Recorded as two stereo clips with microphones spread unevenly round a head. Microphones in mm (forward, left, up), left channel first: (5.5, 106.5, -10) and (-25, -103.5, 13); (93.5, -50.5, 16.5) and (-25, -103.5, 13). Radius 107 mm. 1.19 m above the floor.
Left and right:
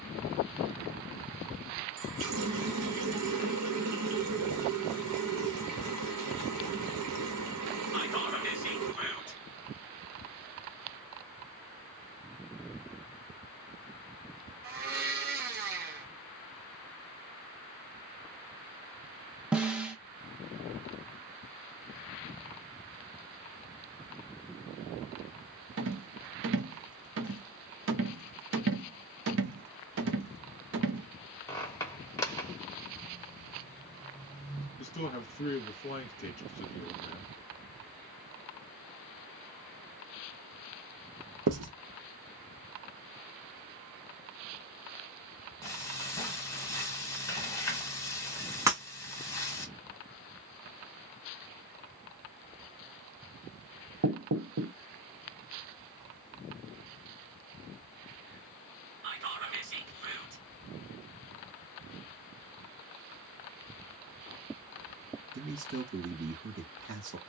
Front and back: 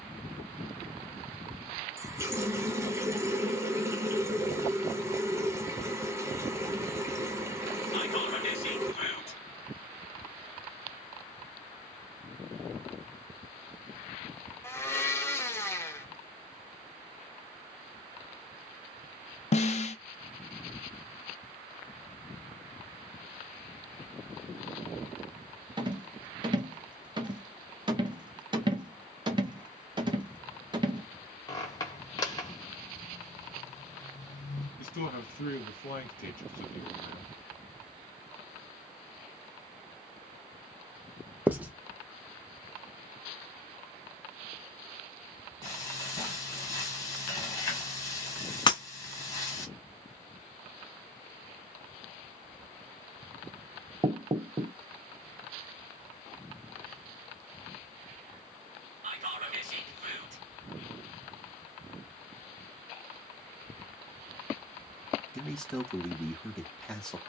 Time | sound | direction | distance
2.0 | a running tap | 85° right | 1.0 m
7.9 | whispering | 15° right | 1.2 m
14.6 | a blender | 50° right | 0.8 m
19.5 | a snare drum | 15° right | 0.7 m
25.8 | a rattle | 110° right | 0.9 m
31.5 | a squeak | 10° left | 1.0 m
34.8 | a man speaking | 20° left | 1.2 m
41.5 | writing | 75° right | 0.9 m
45.6 | frying | 10° left | 1.1 m
48.7 | breaking glass | 25° right | 1.0 m
54.0 | knocking | 95° right | 0.7 m
59.0 | whispering | 135° right | 1.2 m
65.3 | a man speaking | 60° right | 1.4 m